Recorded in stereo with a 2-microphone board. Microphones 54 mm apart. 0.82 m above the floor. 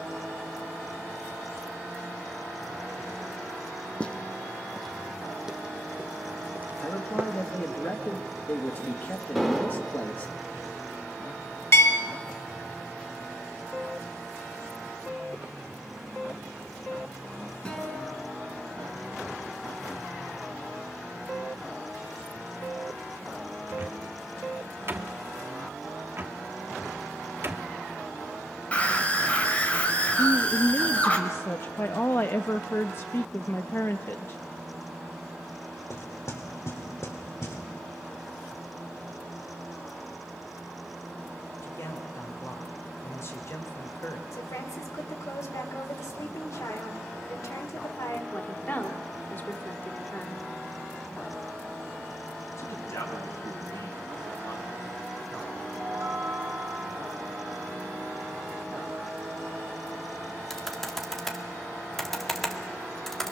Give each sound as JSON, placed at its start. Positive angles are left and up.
{"t": 4.0, "sound": "footsteps", "side_deg": 20, "distance_m": 1.7}
{"t": 6.8, "sound": "a man speaking", "side_deg": 40, "distance_m": 1.6}
{"t": 9.3, "sound": "an explosion", "side_deg": 5, "distance_m": 2.5}
{"t": 11.7, "sound": "a bell", "side_deg": 50, "distance_m": 1.6}
{"t": 17.6, "sound": "a guitar", "side_deg": 15, "distance_m": 5.0}
{"t": 23.7, "sound": "a cupboard door", "side_deg": -50, "distance_m": 1.3}
{"t": 28.7, "sound": "a scream", "side_deg": 30, "distance_m": 4.0}
{"t": 30.2, "sound": "a woman speaking", "side_deg": 45, "distance_m": 0.6}
{"t": 35.9, "sound": "knocking", "side_deg": 65, "distance_m": 3.0}
{"t": 41.6, "sound": "a man speaking", "side_deg": 60, "distance_m": 3.0}
{"t": 44.3, "sound": "a woman speaking", "side_deg": 75, "distance_m": 3.0}
{"t": 48.3, "sound": "a woman speaking", "side_deg": 35, "distance_m": 1.8}
{"t": 52.6, "sound": "a man speaking", "side_deg": 70, "distance_m": 5.0}
{"t": 55.8, "sound": "a chime", "side_deg": -55, "distance_m": 1.0}
{"t": 60.5, "sound": "typing on a keyboard", "side_deg": 5, "distance_m": 1.8}